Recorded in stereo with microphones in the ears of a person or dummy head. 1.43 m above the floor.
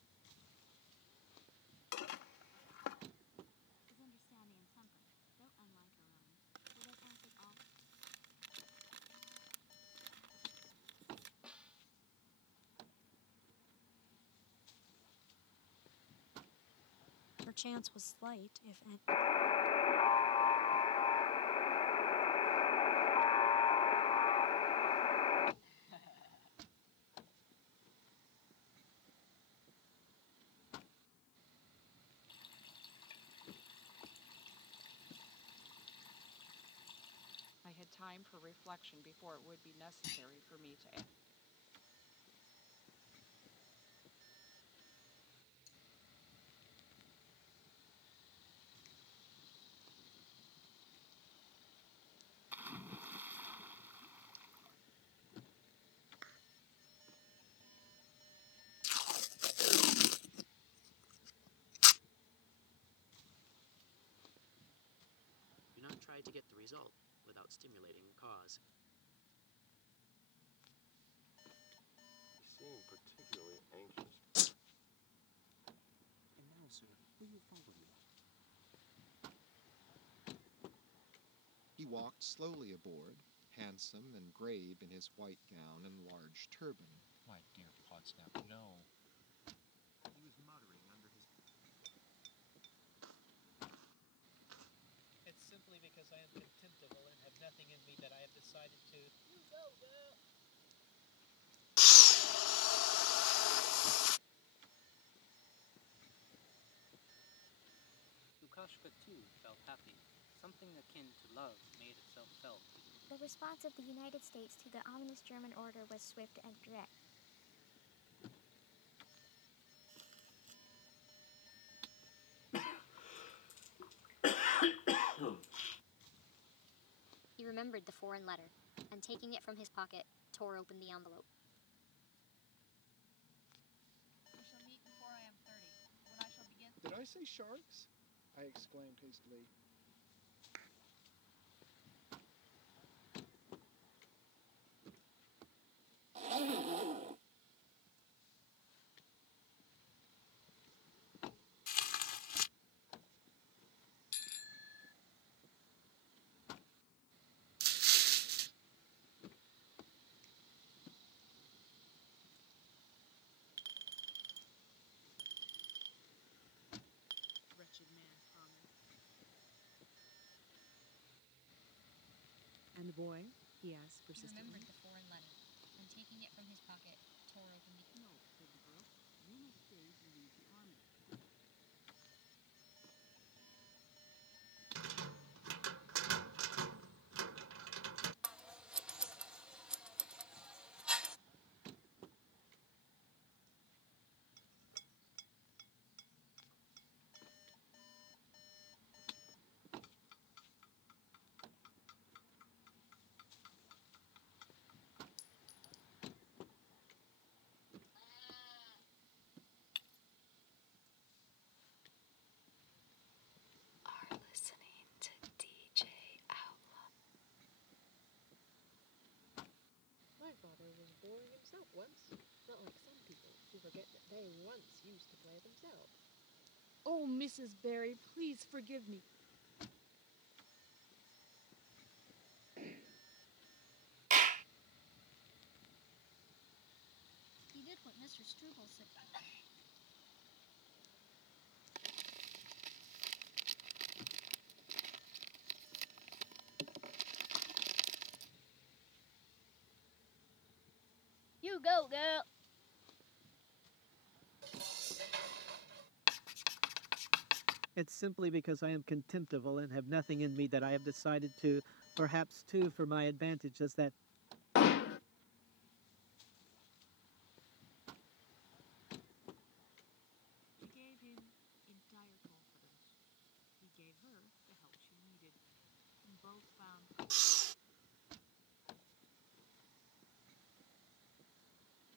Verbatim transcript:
Her chance was slight, if it... I had time for reflection before it would be necessary for me to act. Do not try to get the result without stimulating the cause. You seem particularly anxious. And now, sir, will you follow me? He walked slowly aboard, handsome and grave in his white gown and large turban. My dear Podsnap, no. He was muttering under his... It's simply because I am contemptible and have nothing in me that I have decided to... You go, girl! Lukashka, too, felt happy. Something akin to love made itself felt. The response of the United States to the ominous German order was swift and direct. He remembered the foreign letter, and taking it from his pocket, tore open the envelope. We shall meet before I am thirty, when I shall begin... Did I say sharks? I exclaimed hastily. And the boy? He asked persistently. He remembered the foreign letter, and taking it from his pocket, tore open the... No, said the girl. You must stay and leave the army. My father was a boy himself once, not like some people who forget that they once used to play themselves. Oh, Missus Barry, please forgive me. He did what Mister Struble said. You go, girl. It's simply because I am contemptible and have nothing in me that I have decided to, perhaps too for my advantage, as that... She gave him entire confidence. He gave her the help she needed. And both found...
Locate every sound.
1.9 s dishes clattering: 60° left (ahead or behind)
3.9 s a woman speaking: 35° left (ahead or behind)
6.5 s crumpling: 55° right (ahead or behind)
11.4 s a snare drum: 5° right (ahead or behind)
17.5 s a woman speaking: 85° left
19.1 s a buzzer: 30° left (ahead or behind)
25.6 s laughter: 60° left (ahead or behind)
32.3 s a running tap: 30° left (ahead or behind)
37.6 s a woman speaking: centre (ahead or behind)
40.0 s a clunk: 60° left (ahead or behind)
45.7 s cutlery clinking: 75° left (ahead or behind)
52.5 s a splash: 10° right (ahead or behind)
56.2 s a clap: 60° right (ahead or behind)
58.8 s tape being pulled: 80° left
65.8 s a man speaking: 85° right
72.4 s a man speaking: 15° left (ahead or behind)
74.3 s a whoosh: 60° left (ahead or behind)
76.4 s a man speaking: 60° right (ahead or behind)
81.8 s a man speaking: 60° right (ahead or behind)
87.2 s a man speaking: 30° left (ahead or behind)
90.2 s a man speaking: 15° right (ahead or behind)
91.5 s a clink: 65° right (ahead or behind)
93.0 s footsteps: 70° right (ahead or behind); by 94.7 s 75° right (ahead or behind)
95.2 s a man speaking: 45° left (ahead or behind)
99.3 s a child speaking: 25° right (ahead or behind)
101.8 s breathing: 75° left (ahead or behind)
108.4 s a man speaking: 45° left (ahead or behind)
113.1 s a woman speaking: 50° left (ahead or behind)
119.9 s tearing paper: 35° right (ahead or behind)
122.5 s a cough: 40° left (ahead or behind)
127.4 s a woman speaking: 75° left (ahead or behind)
134.3 s a woman speaking: 55° left (ahead or behind)
136.8 s a man speaking: 45° right (ahead or behind)
140.6 s a clap: 65° right (ahead or behind)
146.2 s a zipper: 35° right (ahead or behind)
151.7 s tearing paper: 50° left (ahead or behind)
154.1 s a bicycle bell: 45° left (ahead or behind)
157.6 s an explosion: 45° right (ahead or behind)
163.6 s a clink: 15° right (ahead or behind)
167.5 s a woman speaking: 65° left (ahead or behind)
172.8 s a woman speaking: 55° right (ahead or behind)
174.2 s a woman speaking: 50° right (ahead or behind)
177.9 s a woman speaking: 25° left (ahead or behind)
184.8 s a rattle: 70° right (ahead or behind)
188.2 s scissors: 10° right (ahead or behind)
194.4 s a clink: 85° right
199.8 s ticking: 75° left (ahead or behind)
205.2 s a clink: 85° left
207.9 s a cat meowing: 50° left (ahead or behind)
209.8 s breaking glass: 30° left (ahead or behind)
213.8 s whispering: 55° left (ahead or behind)
220.2 s a woman speaking: 60° right (ahead or behind)
226.8 s a woman speaking: 45° right (ahead or behind)
232.6 s hammering: 45° right (ahead or behind)
234.1 s a clap: 45° right (ahead or behind)
237.5 s a woman speaking: 55° left (ahead or behind)
238.9 s a sneeze: 55° left (ahead or behind)
241.8 s crumpling: 40° right (ahead or behind)
247.3 s tapping: 70° left (ahead or behind)
251.4 s a child speaking: 10° left (ahead or behind)
254.4 s dishes clattering: 55° right (ahead or behind)
256.1 s writing: 70° left (ahead or behind)
257.8 s a man speaking: 50° right (ahead or behind)
264.6 s hammering: 60° left (ahead or behind)
270.6 s a woman speaking: 45° left (ahead or behind)
277.1 s breathing: 75° right (ahead or behind)